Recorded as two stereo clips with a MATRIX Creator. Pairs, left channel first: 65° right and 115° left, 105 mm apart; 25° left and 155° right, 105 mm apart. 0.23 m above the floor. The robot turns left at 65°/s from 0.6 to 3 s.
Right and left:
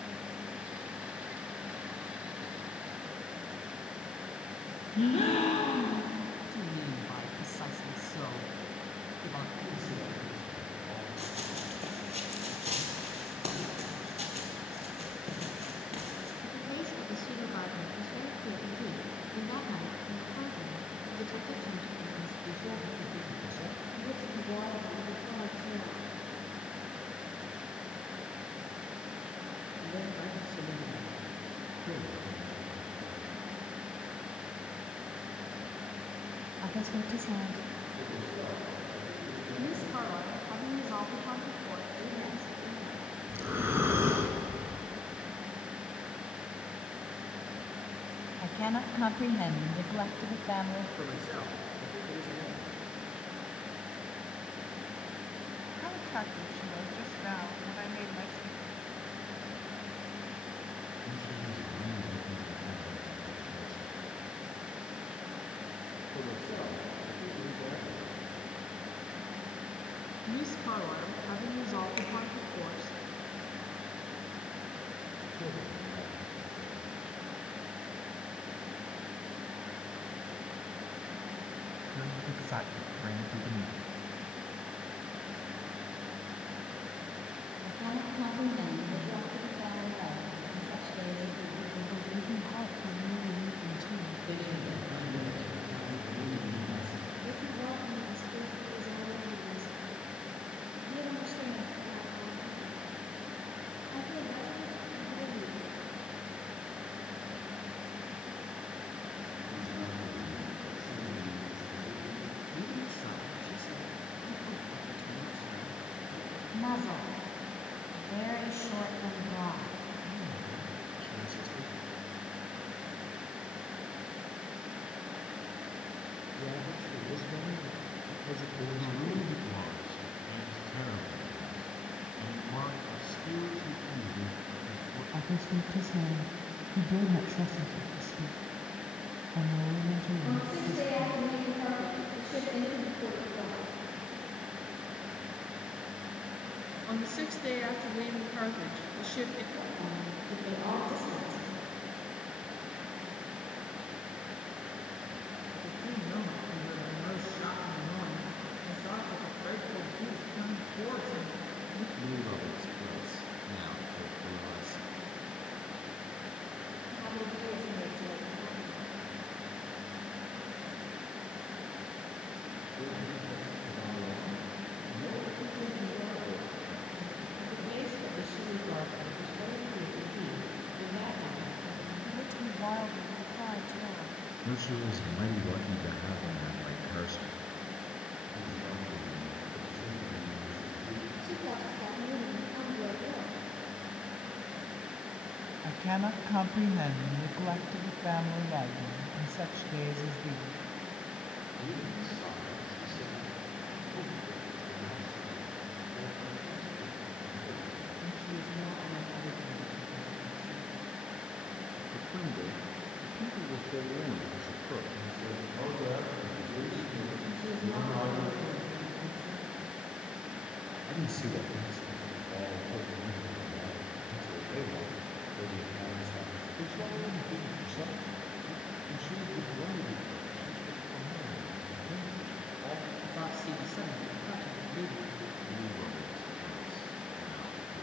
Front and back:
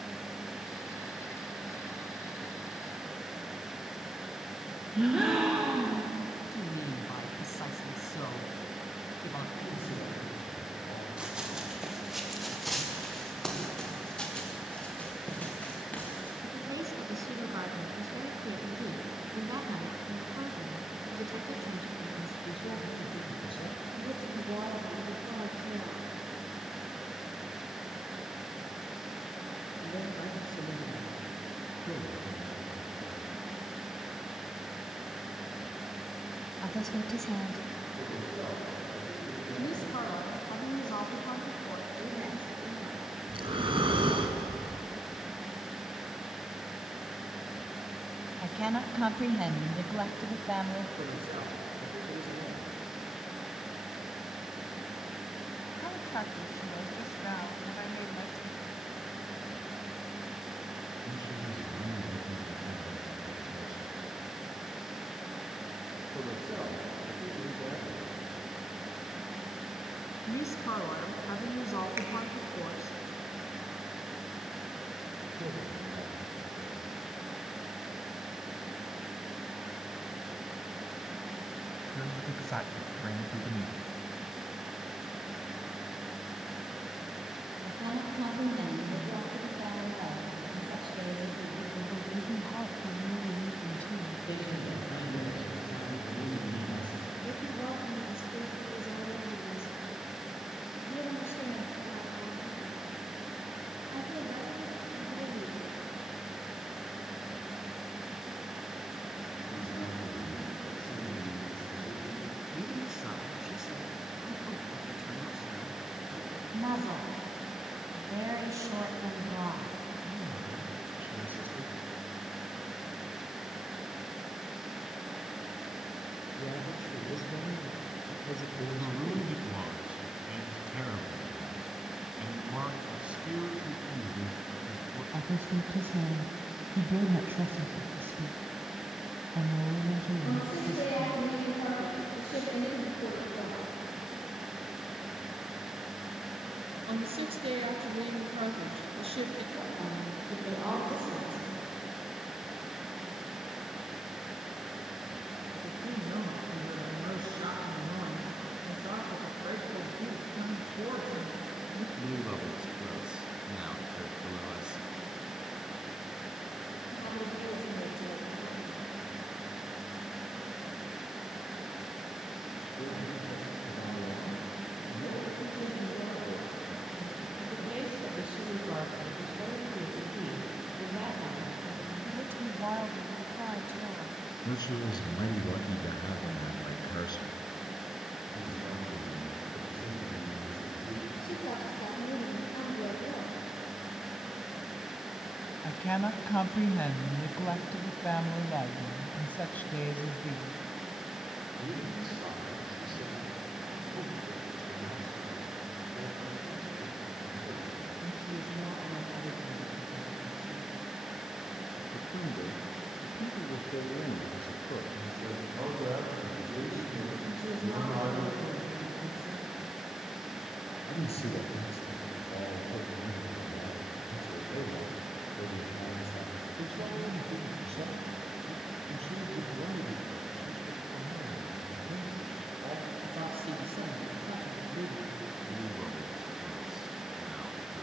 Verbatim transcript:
What do you mean by precisely so? About easier. The place of the pseudo-garden was very clear indeed, and that night, in the courtroom, the detective turned to Evans before he could be answered. He looked at the wall and the far chair. Then I have something to ask. Others went his hand. Miss Carlyle, having resolved upon her court, advanced to the front. I cannot comprehend the neglect of a family. For myself, I think it is an end. How attractive she was just now when I made my peace. And she was wonderful things to have on her reputation. For myself, I think it is an end. Miss Carlyle, having resolved upon her course. Perfectly right, Mister Fairbanks. Tears of excitement ran through the meeting. I cannot comprehend the neglect of a family love in such days as these. It will break my heart for more reasons too. Thinking that my words could travel beyond a mere message. They could welcome me as faithfully as all other ones. You would understand how I am happy. I feel resolute and at ease. It is not for me to explain to you this position. Leaving aside, she said, uncomfortable for myself, but I... Muzzle. Very short and broad. All right, your assistant. Rabbits for this wedding? Because it was really large and terribly long, and it marked a seriously eager before... Athos licked his hand. He dared not trust himself to speak. And rolling into one... On Tuesday afternoon, Department, the ship entered Port Royal. On the sixth day after leaving Carthage, the ship departed. Um, if they all dismissed. If a few moments we heard a most shocking noise and saw such a frightful beast coming towards him. We flew level to close, now just below us. How many days had it till it attacked you? Did he survive long? No, he simply died there. At the base of the pseudo garden, it was very clear indeed, and that night he looked at me wildly with a cry of terror. Monsieur is mighty lucky to have a man like Carson. He is lucky enough to take me into his group. She felt herself moving and grow ill. I cannot comprehend the neglect of a family love in such days as these. Leaving aside, she said, uncomfortable for myself, but I trust her entirely. And she is not like other girls of her age. At the tremble, the people were forlorn at his approach. He said, telegraph to the Daily Mail. She was not like other girls of her age. I didn't see what Hanson had the gall of opening into her life until daylight, where the appliance happens. It's already getting precise, Marjorie. And she has been writing secret plans and hinting all. The thoughts seem sudden, cutting, bitter. Blue bubbles close, now just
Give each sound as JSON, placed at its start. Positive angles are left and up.
{"t": 5.0, "sound": "a gasp", "azimuth_deg": -75, "distance_m": 4.0}
{"t": 6.4, "sound": "a man speaking", "azimuth_deg": -25, "distance_m": 1.6}
{"t": 9.6, "sound": "a man speaking", "azimuth_deg": 30, "distance_m": 9.0}
{"t": 11.2, "sound": "running footsteps", "azimuth_deg": 120, "distance_m": 4.5}
{"t": 16.4, "sound": "a woman speaking", "azimuth_deg": -105, "distance_m": 3.0}
{"t": 22.4, "sound": "a man speaking", "azimuth_deg": 45, "distance_m": 4.0}
{"t": 23.9, "sound": "a woman speaking", "azimuth_deg": -120, "distance_m": 4.5}
{"t": 29.8, "sound": "a man speaking", "azimuth_deg": -25, "distance_m": 3.5}
{"t": 31.8, "sound": "a man speaking", "azimuth_deg": 105, "distance_m": 3.5}
{"t": 36.6, "sound": "a woman speaking", "azimuth_deg": 105, "distance_m": 1.3}
{"t": 38.0, "sound": "a man speaking", "azimuth_deg": 125, "distance_m": 8.0}
{"t": 39.6, "sound": "a woman speaking", "azimuth_deg": 50, "distance_m": 2.0}
{"t": 42.0, "sound": "a woman speaking", "azimuth_deg": 130, "distance_m": 4.0}
{"t": 43.3, "sound": "breathing", "azimuth_deg": 180, "distance_m": 2.0}
{"t": 48.4, "sound": "a woman speaking", "azimuth_deg": -90, "distance_m": 1.1}
{"t": 51.0, "sound": "a man speaking", "azimuth_deg": -160, "distance_m": 3.0}
{"t": 55.8, "sound": "a woman speaking", "azimuth_deg": 5, "distance_m": 1.2}
{"t": 61.0, "sound": "a man speaking", "azimuth_deg": -115, "distance_m": 5.5}
{"t": 66.2, "sound": "a man speaking", "azimuth_deg": -75, "distance_m": 3.5}
{"t": 70.3, "sound": "a woman speaking", "azimuth_deg": -30, "distance_m": 2.0}
{"t": 72.0, "sound": "a finger snap", "azimuth_deg": 135, "distance_m": 2.5}
{"t": 75.3, "sound": "a man speaking", "azimuth_deg": -115, "distance_m": 7.5}
{"t": 81.7, "sound": "a man speaking", "azimuth_deg": 105, "distance_m": 1.1}
{"t": 87.6, "sound": "a woman speaking", "azimuth_deg": 160, "distance_m": 6.0}
{"t": 91.6, "sound": "a woman speaking", "azimuth_deg": -50, "distance_m": 1.4}
{"t": 94.3, "sound": "a man speaking", "azimuth_deg": 65, "distance_m": 7.0}
{"t": 97.2, "sound": "a woman speaking", "azimuth_deg": 90, "distance_m": 3.5}
{"t": 103.9, "sound": "a woman speaking", "azimuth_deg": -110, "distance_m": 4.0}
{"t": 109.5, "sound": "a man speaking", "azimuth_deg": 65, "distance_m": 9.5}
{"t": 112.5, "sound": "a man speaking", "azimuth_deg": -75, "distance_m": 3.0}
{"t": 116.5, "sound": "a woman speaking", "azimuth_deg": -115, "distance_m": 1.9}
{"t": 120.0, "sound": "a man speaking", "azimuth_deg": 130, "distance_m": 3.0}
{"t": 126.4, "sound": "a woman speaking", "azimuth_deg": -25, "distance_m": 3.0}
{"t": 128.8, "sound": "a man speaking", "azimuth_deg": -80, "distance_m": 2.0}
{"t": 135.1, "sound": "a woman speaking", "azimuth_deg": 150, "distance_m": 1.2}
{"t": 140.2, "sound": "a woman speaking", "azimuth_deg": 10, "distance_m": 5.5}
{"t": 146.9, "sound": "a woman speaking", "azimuth_deg": -150, "distance_m": 2.5}
{"t": 149.5, "sound": "a woman speaking", "azimuth_deg": 125, "distance_m": 8.0}
{"t": 155.5, "sound": "a woman speaking", "azimuth_deg": -115, "distance_m": 3.0}
{"t": 162.0, "sound": "a man speaking", "azimuth_deg": 125, "distance_m": 1.9}
{"t": 166.9, "sound": "a woman speaking", "azimuth_deg": 15, "distance_m": 6.5}
{"t": 172.8, "sound": "a man speaking", "azimuth_deg": -5, "distance_m": 5.0}
{"t": 177.4, "sound": "a woman speaking", "azimuth_deg": 125, "distance_m": 6.0}
{"t": 182.0, "sound": "a woman speaking", "azimuth_deg": -110, "distance_m": 1.4}
{"t": 184.4, "sound": "a man speaking", "azimuth_deg": -20, "distance_m": 2.5}
{"t": 188.3, "sound": "a man speaking", "azimuth_deg": 175, "distance_m": 8.0}
{"t": 191.2, "sound": "a woman speaking", "azimuth_deg": 60, "distance_m": 4.5}
{"t": 195.6, "sound": "a woman speaking", "azimuth_deg": 80, "distance_m": 1.1}
{"t": 201.6, "sound": "a man speaking", "azimuth_deg": -115, "distance_m": 7.0}
{"t": 208.0, "sound": "a woman speaking", "azimuth_deg": -105, "distance_m": 6.0}
{"t": 211.8, "sound": "a man speaking", "azimuth_deg": 25, "distance_m": 2.0}
{"t": 214.9, "sound": "a man speaking", "azimuth_deg": 140, "distance_m": 6.5}
{"t": 217.2, "sound": "a woman speaking", "azimuth_deg": 145, "distance_m": 6.0}
{"t": 220.9, "sound": "a man speaking", "azimuth_deg": 15, "distance_m": 4.5}
{"t": 226.6, "sound": "a man speaking", "azimuth_deg": -165, "distance_m": 5.5}
{"t": 233.0, "sound": "a man speaking", "azimuth_deg": -155, "distance_m": 3.5}
{"t": 235.4, "sound": "a man speaking", "azimuth_deg": -75, "distance_m": 2.0}